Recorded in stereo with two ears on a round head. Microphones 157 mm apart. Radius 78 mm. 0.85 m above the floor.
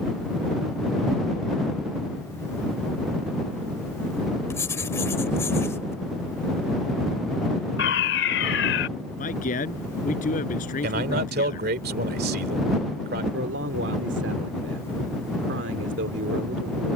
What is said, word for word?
By Gad, we two have been strangely. Can I not tell grapes when I see them? Cried for a long while he sat like that, crying as though he were a little boy.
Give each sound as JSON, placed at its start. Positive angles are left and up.
{"t": 4.5, "sound": "writing", "side_deg": 15}
{"t": 7.8, "sound": "a fire alarm", "side_deg": 75}
{"t": 9.2, "sound": "a man speaking", "side_deg": 50}
{"t": 10.8, "sound": "a man speaking", "side_deg": -60}
{"t": 13.3, "sound": "a man speaking", "side_deg": -75}